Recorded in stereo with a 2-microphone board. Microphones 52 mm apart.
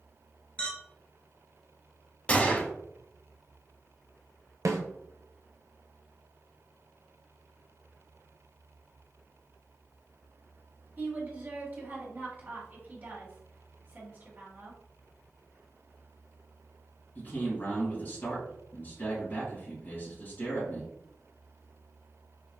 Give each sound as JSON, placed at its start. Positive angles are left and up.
{"t": 0.6, "sound": "a clink", "side_deg": 25, "distance_m": 0.8}
{"t": 2.3, "sound": "a gunshot", "side_deg": 25, "distance_m": 0.6}
{"t": 4.7, "sound": "a snare drum", "side_deg": -75, "distance_m": 0.8}
{"t": 11.0, "sound": "a woman speaking", "side_deg": -35, "distance_m": 1.9}
{"t": 17.1, "sound": "a man speaking", "side_deg": 35, "distance_m": 1.4}